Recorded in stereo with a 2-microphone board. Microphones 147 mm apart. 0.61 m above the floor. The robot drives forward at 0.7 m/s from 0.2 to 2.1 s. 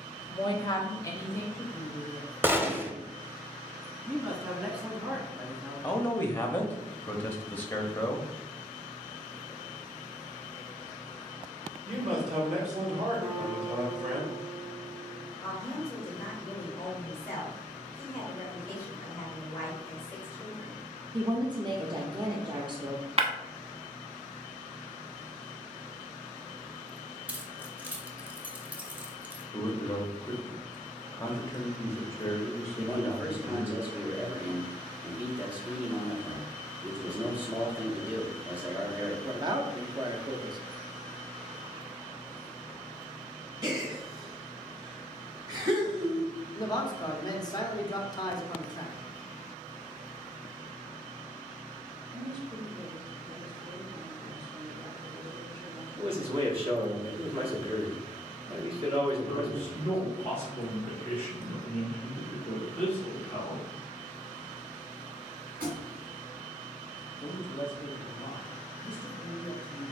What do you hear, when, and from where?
0.3 s a woman speaking: 30° left (ahead or behind), 0.7 m; by 2.3 s 15° left (ahead or behind), 1.5 m
2.4 s a gunshot: 15° right (ahead or behind), 0.5 m
4.0 s a man speaking: 15° right (ahead or behind), 1.3 m
5.8 s a man speaking: 15° left (ahead or behind), 0.6 m
11.8 s a man speaking: 55° right (ahead or behind), 1.4 m
13.2 s a guitar: 15° right (ahead or behind), 1.0 m
15.4 s a woman speaking: 20° left (ahead or behind), 2.5 m
21.1 s a woman speaking: 30° right (ahead or behind), 0.6 m
23.2 s breaking glass: 45° right (ahead or behind), 0.8 m
27.3 s keys jangling: 10° right (ahead or behind), 0.7 m
29.5 s a man speaking: 20° left (ahead or behind), 0.9 m
32.8 s a man speaking: 10° right (ahead or behind), 1.1 m
39.2 s a man speaking: 30° right (ahead or behind), 0.6 m
43.6 s a gasp: 25° right (ahead or behind), 1.0 m
46.5 s a man speaking: 25° left (ahead or behind), 0.8 m
52.1 s a woman speaking: 30° right (ahead or behind), 1.0 m
56.0 s a man speaking: 40° right (ahead or behind), 1.1 m
59.2 s a man speaking: 15° left (ahead or behind), 1.8 m
65.6 s a thud: 75° right (ahead or behind), 2.5 m
67.2 s a man speaking: 35° left (ahead or behind), 0.7 m